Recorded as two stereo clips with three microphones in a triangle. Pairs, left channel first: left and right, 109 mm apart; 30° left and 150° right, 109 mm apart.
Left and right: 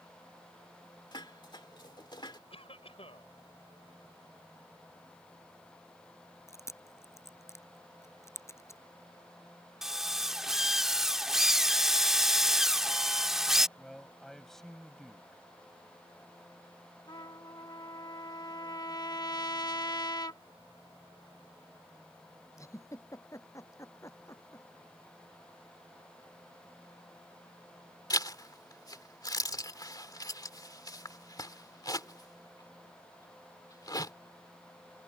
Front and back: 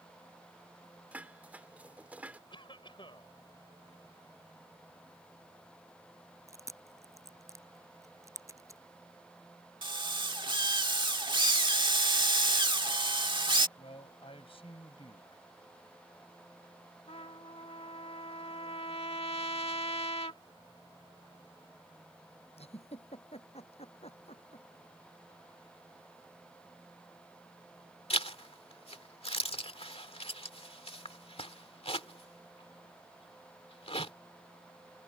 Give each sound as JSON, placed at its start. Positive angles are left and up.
{"t": 1.1, "sound": "dishes clattering", "azimuth_deg": 135}
{"t": 2.5, "sound": "a cough", "azimuth_deg": 65}
{"t": 6.5, "sound": "chewing", "azimuth_deg": 150}
{"t": 9.8, "sound": "a drill", "azimuth_deg": -175}
{"t": 13.8, "sound": "a man speaking", "azimuth_deg": 5}
{"t": 17.1, "sound": "a trumpet", "azimuth_deg": 45}
{"t": 22.6, "sound": "a giggle", "azimuth_deg": 30}
{"t": 28.1, "sound": "a zipper", "azimuth_deg": 40}